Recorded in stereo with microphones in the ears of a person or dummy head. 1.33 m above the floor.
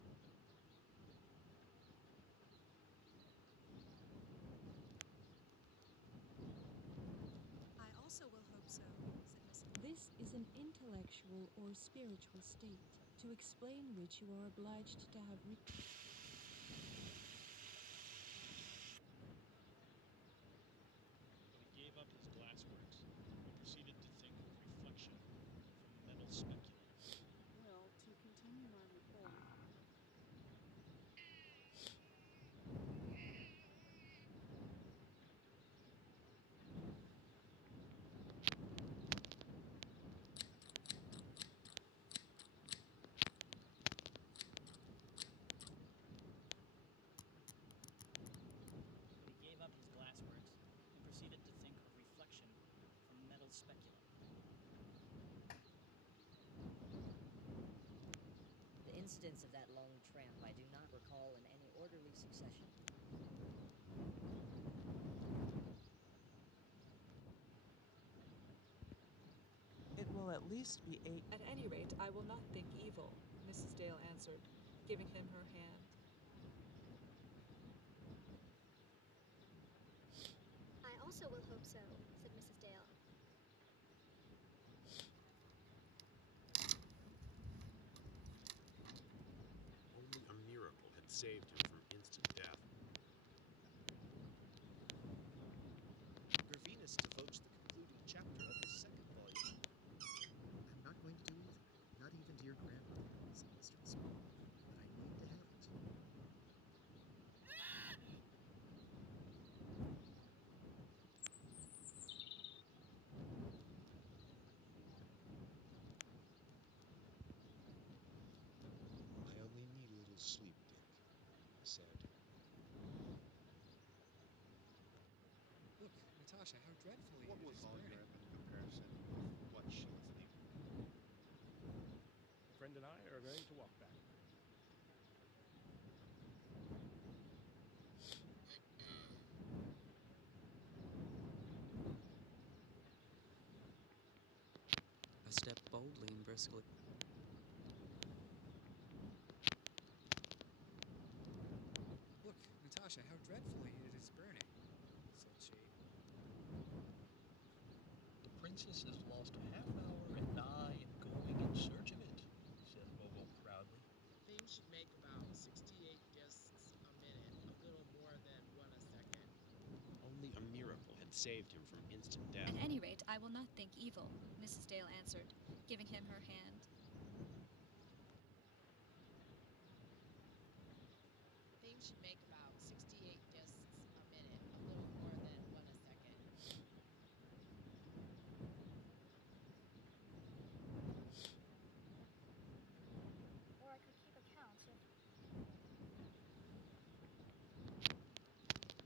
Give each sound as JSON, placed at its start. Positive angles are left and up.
{"t": 7.8, "sound": "a woman speaking", "side_deg": 90}
{"t": 9.8, "sound": "a woman speaking", "side_deg": -25}
{"t": 15.7, "sound": "a hiss", "side_deg": -45}
{"t": 21.5, "sound": "a man speaking", "side_deg": -40}
{"t": 27.5, "sound": "a woman speaking", "side_deg": 40}
{"t": 29.2, "sound": "boiling", "side_deg": 55}
{"t": 31.2, "sound": "a baby crying", "side_deg": -50}
{"t": 40.4, "sound": "scissors", "side_deg": 20}
{"t": 47.2, "sound": "tearing paper", "side_deg": 25}
{"t": 49.2, "sound": "a man speaking", "side_deg": -45}
{"t": 55.5, "sound": "tapping", "side_deg": 50}
{"t": 58.9, "sound": "a man speaking", "side_deg": -45}
{"t": 70.0, "sound": "a woman speaking", "side_deg": 20}
{"t": 71.3, "sound": "a woman speaking", "side_deg": -30}
{"t": 80.8, "sound": "a woman speaking", "side_deg": -20}
{"t": 85.1, "sound": "a crack", "side_deg": -60}
{"t": 89.9, "sound": "a man speaking", "side_deg": 80}
{"t": 96.5, "sound": "a man speaking", "side_deg": -60}
{"t": 98.4, "sound": "a squeak", "side_deg": -45}
{"t": 100.7, "sound": "a man speaking", "side_deg": 60}
{"t": 107.4, "sound": "a scream", "side_deg": -10}
{"t": 111.2, "sound": "a bird", "side_deg": 65}
{"t": 119.2, "sound": "a man speaking", "side_deg": -30}
{"t": 125.8, "sound": "a man speaking", "side_deg": -55}
{"t": 127.2, "sound": "a man speaking", "side_deg": -65}
{"t": 132.5, "sound": "a man speaking", "side_deg": 0}
{"t": 138.4, "sound": "throat clearing", "side_deg": -85}
{"t": 145.2, "sound": "a man speaking", "side_deg": -60}
{"t": 152.2, "sound": "a man speaking", "side_deg": 50}
{"t": 158.2, "sound": "a man speaking", "side_deg": 60}
{"t": 164.2, "sound": "a woman speaking", "side_deg": 65}
{"t": 170.0, "sound": "a man speaking", "side_deg": 45}
{"t": 172.5, "sound": "a woman speaking", "side_deg": -60}
{"t": 181.5, "sound": "a woman speaking", "side_deg": -55}
{"t": 193.6, "sound": "a woman speaking", "side_deg": -5}